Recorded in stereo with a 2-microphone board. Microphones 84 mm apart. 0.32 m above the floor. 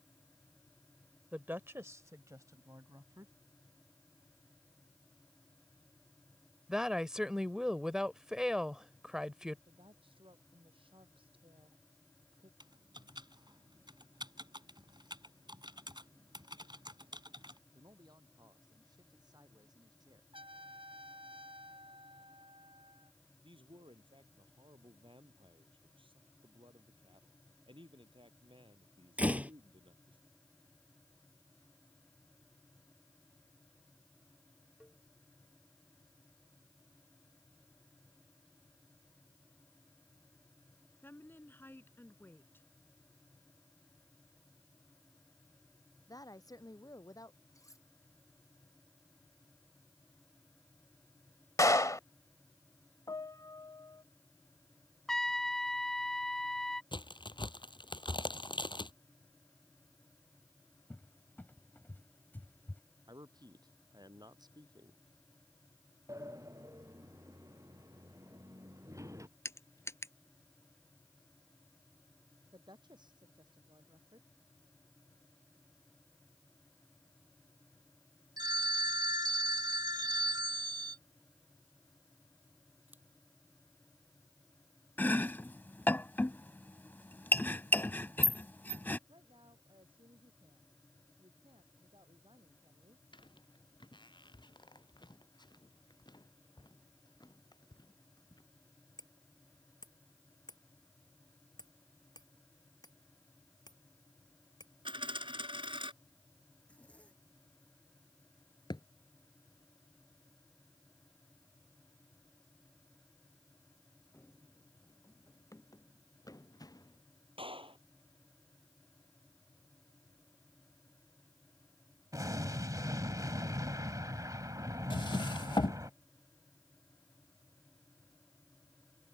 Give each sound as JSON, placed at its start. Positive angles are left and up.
{"t": 1.3, "sound": "a woman speaking", "side_deg": -15}
{"t": 6.7, "sound": "a woman speaking", "side_deg": -5}
{"t": 9.7, "sound": "a woman speaking", "side_deg": -85}
{"t": 12.6, "sound": "typing on a keyboard", "side_deg": -55}
{"t": 17.7, "sound": "a man speaking", "side_deg": -50}
{"t": 20.3, "sound": "a trumpet", "side_deg": -85}
{"t": 23.4, "sound": "a man speaking", "side_deg": -75}
{"t": 29.2, "sound": "a door slam", "side_deg": -15}
{"t": 34.8, "sound": "a cowbell", "side_deg": -10}
{"t": 41.0, "sound": "a woman speaking", "side_deg": 25}
{"t": 46.1, "sound": "a woman speaking", "side_deg": 45}
{"t": 47.5, "sound": "cutlery clinking", "side_deg": 40}
{"t": 51.6, "sound": "a clap", "side_deg": 40}
{"t": 53.1, "sound": "a piano", "side_deg": 45}
{"t": 55.1, "sound": "a trumpet", "side_deg": 5}
{"t": 56.9, "sound": "a crack", "side_deg": 65}
{"t": 60.9, "sound": "a cupboard door", "side_deg": 25}
{"t": 63.1, "sound": "a man speaking", "side_deg": -50}
{"t": 66.1, "sound": "a sliding door", "side_deg": -35}
{"t": 69.5, "sound": "crushing", "side_deg": 30}
{"t": 72.5, "sound": "a woman speaking", "side_deg": -55}
{"t": 78.4, "sound": "a phone ringing", "side_deg": -50}
{"t": 82.9, "sound": "scissors", "side_deg": -20}
{"t": 85.0, "sound": "chopping", "side_deg": 20}
{"t": 89.1, "sound": "a woman speaking", "side_deg": -75}
{"t": 93.1, "sound": "footsteps", "side_deg": 65}
{"t": 99.0, "sound": "hammering", "side_deg": 50}
{"t": 104.8, "sound": "a dropped coin", "side_deg": -80}
{"t": 106.6, "sound": "a zipper", "side_deg": 15}
{"t": 108.7, "sound": "a thud", "side_deg": 55}
{"t": 114.1, "sound": "running footsteps", "side_deg": 25}
{"t": 117.4, "sound": "a clap", "side_deg": -80}
{"t": 122.1, "sound": "an explosion", "side_deg": -40}
{"t": 124.9, "sound": "a drawer", "side_deg": 60}